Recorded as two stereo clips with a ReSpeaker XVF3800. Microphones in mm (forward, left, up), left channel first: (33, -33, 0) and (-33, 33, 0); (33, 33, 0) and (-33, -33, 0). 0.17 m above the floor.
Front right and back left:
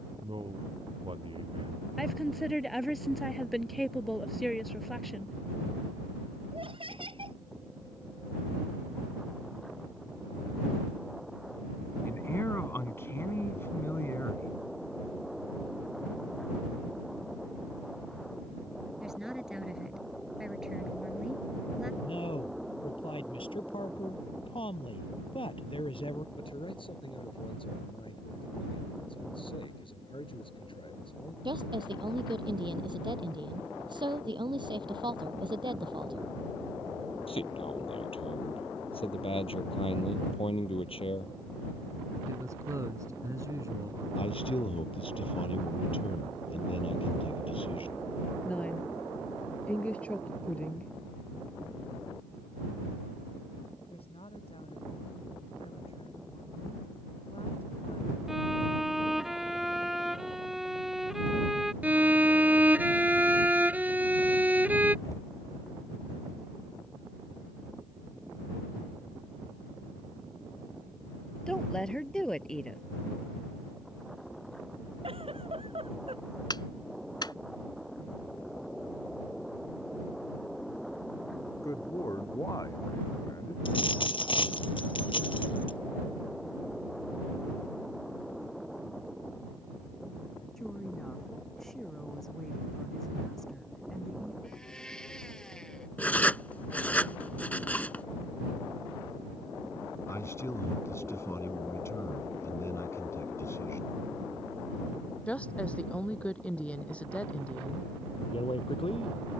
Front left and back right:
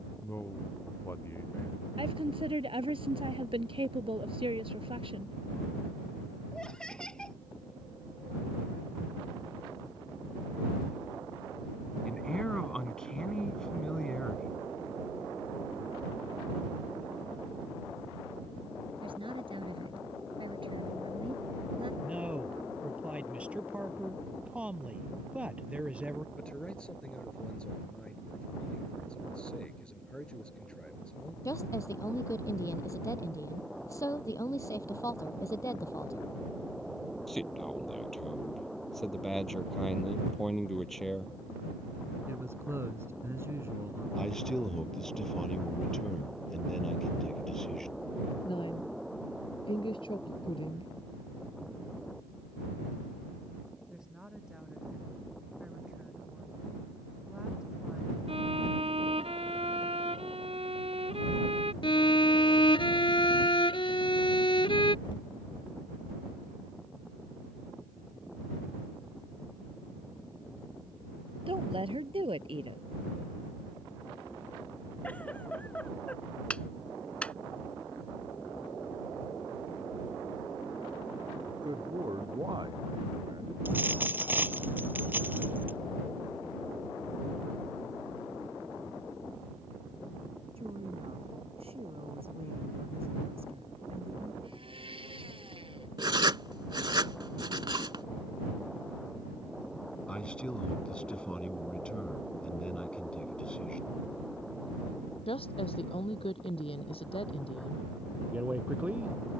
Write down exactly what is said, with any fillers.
No, what do you think? I've considered ever since I have been capable of serious reflection. An air of uncanny familiarity. There's not a doubt of it, I returned warmly. Not No, replied Mister Parker calmly, but there is ever But to write something out of one's own mind for its own sake is an arduous contrivance only. Just as the only good Indian is a dead Indian, so the only safe defaulter is a dead defaulter. Sit down there, Toad, said the Badger kindly, pointing to a chair. It was closed, as usual. I still hope the Stefani will return, and then I can take a decision. nine. English chocolate pudding. There's not a doubt of it, I returned warmly, glad to find. Don't let her do it, Edith. Good Lord, why? Sure enough, Shiro was waiting for his master, and the I still hope that Stefani will return, and then I can take a decision. Just as the only good Indian is a dead Indian. Get away quickly,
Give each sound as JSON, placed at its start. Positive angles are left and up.
{"t": 0.2, "sound": "a man speaking", "azimuth_deg": 110}
{"t": 2.0, "sound": "a woman speaking", "azimuth_deg": -135}
{"t": 6.5, "sound": "laughter", "azimuth_deg": 125}
{"t": 12.1, "sound": "a man speaking", "azimuth_deg": -30}
{"t": 19.0, "sound": "a woman speaking", "azimuth_deg": -140}
{"t": 22.0, "sound": "a man speaking", "azimuth_deg": -60}
{"t": 26.4, "sound": "a man speaking", "azimuth_deg": -35}
{"t": 31.4, "sound": "a woman speaking", "azimuth_deg": 100}
{"t": 37.3, "sound": "a man speaking", "azimuth_deg": -45}
{"t": 42.3, "sound": "a man speaking", "azimuth_deg": 175}
{"t": 44.2, "sound": "a man speaking", "azimuth_deg": -40}
{"t": 48.5, "sound": "a woman speaking", "azimuth_deg": 30}
{"t": 53.9, "sound": "a woman speaking", "azimuth_deg": -55}
{"t": 58.3, "sound": "a violin", "azimuth_deg": -140}
{"t": 61.8, "sound": "a violin", "azimuth_deg": 65}
{"t": 65.0, "sound": "knocking", "azimuth_deg": 10}
{"t": 71.5, "sound": "a woman speaking", "azimuth_deg": -125}
{"t": 75.0, "sound": "a giggle", "azimuth_deg": 120}
{"t": 76.5, "sound": "a clap", "azimuth_deg": -30}
{"t": 81.5, "sound": "a man speaking", "azimuth_deg": -95}
{"t": 83.7, "sound": "a dropped coin", "azimuth_deg": -65}
{"t": 90.6, "sound": "a woman speaking", "azimuth_deg": -130}
{"t": 94.4, "sound": "a blender", "azimuth_deg": -125}
{"t": 96.0, "sound": "writing", "azimuth_deg": -115}
{"t": 100.1, "sound": "a man speaking", "azimuth_deg": -25}
{"t": 105.3, "sound": "a woman speaking", "azimuth_deg": 30}
{"t": 108.2, "sound": "a man speaking", "azimuth_deg": -60}